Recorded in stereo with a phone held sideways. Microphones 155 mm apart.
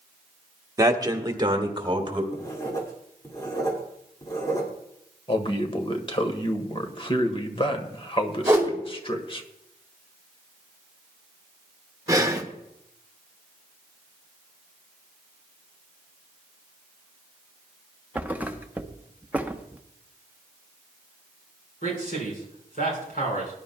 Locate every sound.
0.8 s a man speaking: 25° right (ahead or behind), 1.3 m; by 2.2 s 35° right (ahead or behind), 2 m
2.3 s writing: 25° left (ahead or behind), 2 m
5.3 s a man speaking: 35° left (ahead or behind), 1.3 m
8.4 s a whoosh: 15° right (ahead or behind), 1.8 m
12.1 s breathing: 20° right (ahead or behind), 0.9 m
18.1 s a thud: 10° right (ahead or behind), 0.7 m
21.8 s a man speaking: 70° left (ahead or behind), 5 m